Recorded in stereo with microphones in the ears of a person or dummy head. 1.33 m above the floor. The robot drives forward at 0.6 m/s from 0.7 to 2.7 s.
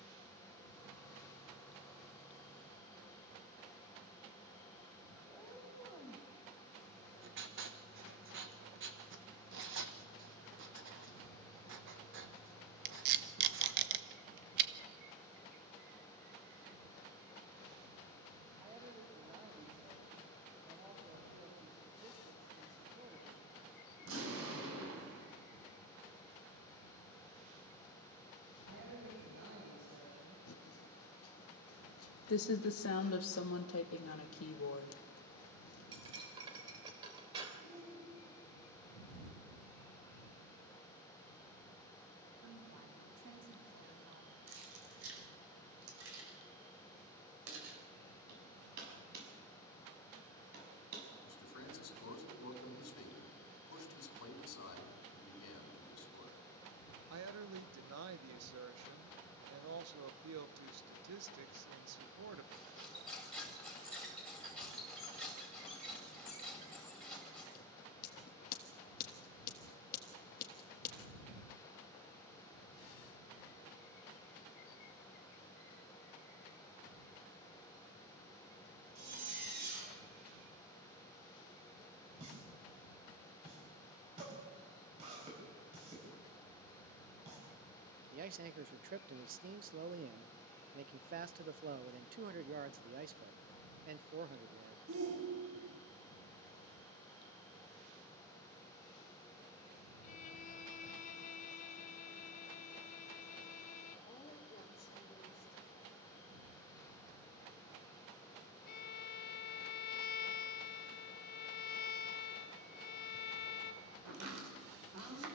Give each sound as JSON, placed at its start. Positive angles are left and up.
{"t": 5.2, "sound": "a cat meowing", "side_deg": 0, "distance_m": 4.0}
{"t": 6.9, "sound": "writing", "side_deg": -70, "distance_m": 1.5}
{"t": 12.8, "sound": "tape being pulled", "side_deg": -50, "distance_m": 1.3}
{"t": 18.6, "sound": "a man speaking", "side_deg": -40, "distance_m": 3.0}
{"t": 24.0, "sound": "an explosion", "side_deg": -80, "distance_m": 5.0}
{"t": 28.7, "sound": "a man speaking", "side_deg": -80, "distance_m": 8.0}
{"t": 30.5, "sound": "typing on a keyboard", "side_deg": 75, "distance_m": 1.3}
{"t": 35.9, "sound": "cutlery clinking", "side_deg": -20, "distance_m": 3.5}
{"t": 37.6, "sound": "a shout", "side_deg": -45, "distance_m": 5.5}
{"t": 42.4, "sound": "a woman speaking", "side_deg": -85, "distance_m": 7.0}
{"t": 44.5, "sound": "keys jangling", "side_deg": -85, "distance_m": 5.5}
{"t": 48.3, "sound": "hammering", "side_deg": -50, "distance_m": 6.5}
{"t": 51.2, "sound": "a man speaking", "side_deg": 75, "distance_m": 3.0}
{"t": 57.1, "sound": "a man speaking", "side_deg": -80, "distance_m": 0.9}
{"t": 62.5, "sound": "cutlery clinking", "side_deg": 5, "distance_m": 4.0}
{"t": 67.5, "sound": "scissors", "side_deg": 55, "distance_m": 1.4}
{"t": 79.0, "sound": "a zipper", "side_deg": -80, "distance_m": 8.5}
{"t": 82.2, "sound": "a pop", "side_deg": -30, "distance_m": 8.5}
{"t": 88.1, "sound": "a man speaking", "side_deg": -45, "distance_m": 0.6}
{"t": 94.9, "sound": "a shout", "side_deg": -85, "distance_m": 3.0}
{"t": 100.0, "sound": "a violin", "side_deg": 45, "distance_m": 1.0}
{"t": 104.1, "sound": "a woman speaking", "side_deg": 25, "distance_m": 2.0}
{"t": 108.7, "sound": "a violin", "side_deg": 55, "distance_m": 2.0}
{"t": 114.0, "sound": "chopping", "side_deg": -85, "distance_m": 5.5}